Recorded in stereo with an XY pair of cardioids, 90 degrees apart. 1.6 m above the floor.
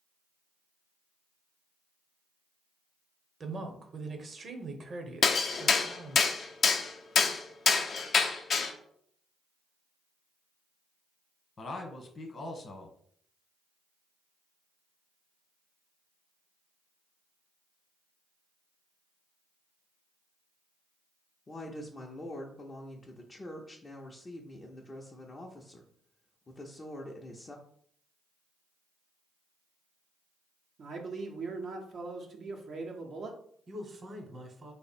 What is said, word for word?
The monk, with an extremely courteous But I will speak also. Why does my lord belonging to the church now receive me in the dress of an officer, with a sword in his side? I believe we are not fellows to be afraid of a bullet. You will find my father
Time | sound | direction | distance
3.4 | a woman speaking | 45° right | 0.8 m
5.2 | hammering | 55° left | 0.6 m
11.6 | a man speaking | 45° left | 1.1 m
21.5 | a woman speaking | 30° left | 0.5 m
30.8 | a man speaking | 60° right | 0.6 m
33.7 | a man speaking | 40° right | 0.9 m